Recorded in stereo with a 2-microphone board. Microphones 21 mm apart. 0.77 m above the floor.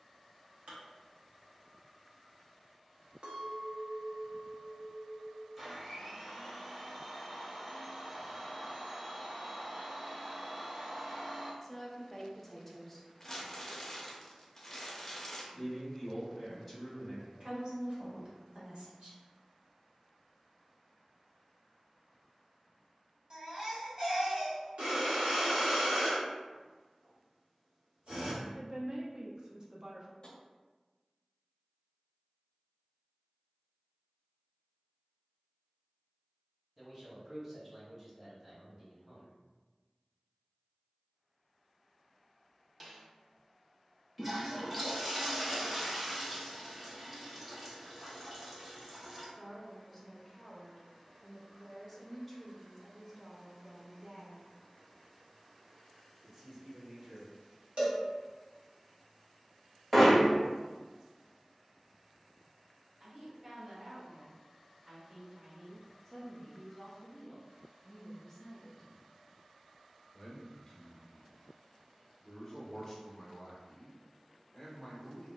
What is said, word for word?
Serve with baked potatoes. leaving the old bear to ruminate. Troubles in the fold, a message. It had been many weeks since the butterfly Then we shall approve such language as that of thy own deed, Homer. Darwin was no coward when the prayers and entreaties of his daughter ran him down. It sees even nature. I ain't found that out yet. I think, I think, suddenly he was off the wheel. We were beside it. When he... There's a horse for my lackey, and my booty.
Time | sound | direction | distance
0.7 | dishes clattering | 70° right (ahead or behind) | 0.9 m
3.2 | a clink | 55° right (ahead or behind) | 0.7 m
5.6 | a blender | 5° right (ahead or behind) | 1.3 m
11.6 | a woman speaking | 15° left (ahead or behind) | 0.5 m
13.2 | crumpling | 20° left (ahead or behind) | 0.6 m
15.5 | a man speaking | centre (ahead or behind) | 0.8 m
17.4 | a woman speaking | 55° right (ahead or behind) | 1.1 m
23.3 | a baby crying | 45° right (ahead or behind) | 1.2 m
24.8 | breathing | 75° right (ahead or behind) | 1.1 m
28.4 | a woman speaking | 35° right (ahead or behind) | 0.5 m
30.2 | tapping | 55° left (ahead or behind) | 0.5 m
36.8 | a man speaking | 15° right (ahead or behind) | 1.2 m
42.8 | a snare drum | 5° left (ahead or behind) | 0.5 m
44.2 | a toilet flushing | 5° right (ahead or behind) | 0.8 m
49.4 | a woman speaking | centre (ahead or behind) | 0.7 m
56.2 | a man speaking | 45° right (ahead or behind) | 1.6 m
57.8 | a cowbell | 65° right (ahead or behind) | 1.1 m
59.9 | hammering | centre (ahead or behind) | 0.8 m
63.0 | a woman speaking | 55° right (ahead or behind) | 1.5 m
66.0 | a woman speaking | 5° left (ahead or behind) | 0.9 m
70.1 | a man speaking | 25° left (ahead or behind) | 0.7 m